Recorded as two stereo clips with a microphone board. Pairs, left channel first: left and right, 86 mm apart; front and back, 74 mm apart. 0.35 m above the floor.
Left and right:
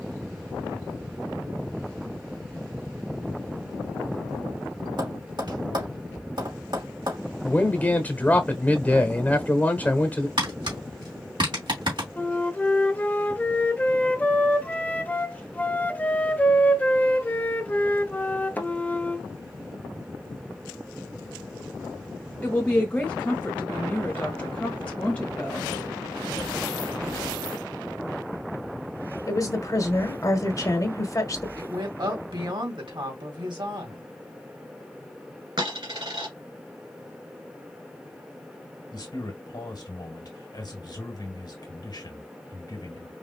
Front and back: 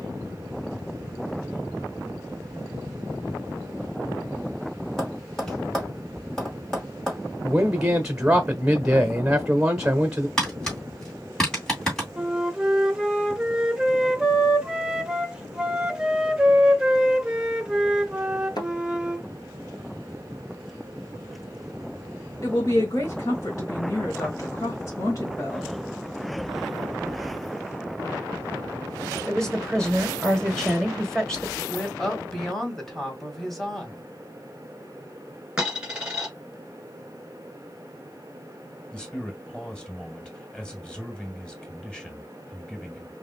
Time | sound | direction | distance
5.0 | tapping | 80° right | 2.5 m
7.4 | a man speaking | 120° left | 1.1 m
10.4 | tapping | 80° right | 3 m
12.2 | a flute | 125° left | 0.7 m
18.6 | a thud | 20° left | 1.0 m
22.4 | a woman speaking | 20° left | 1.5 m
29.3 | a woman speaking | 80° left | 1.4 m
31.6 | a woman speaking | 85° right | 2 m
35.6 | a dropped coin | 100° right | 2.5 m
38.9 | a man speaking | 80° left | 2.0 m